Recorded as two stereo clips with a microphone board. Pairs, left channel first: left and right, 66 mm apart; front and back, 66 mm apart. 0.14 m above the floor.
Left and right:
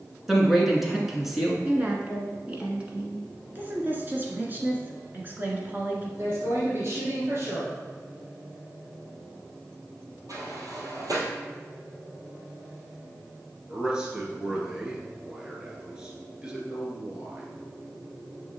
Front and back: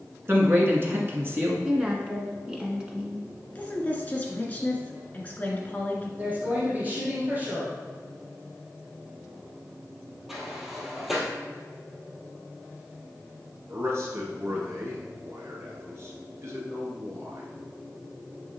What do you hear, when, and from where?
0.3 s a man speaking: 175° right, 1.4 m
1.6 s a woman speaking: 125° right, 1.1 m
3.5 s a woman speaking: 50° right, 1.5 m
6.2 s a woman speaking: 125° right, 2.5 m
10.3 s a sliding door: 95° right, 1.8 m
13.7 s a man speaking: 165° right, 1.8 m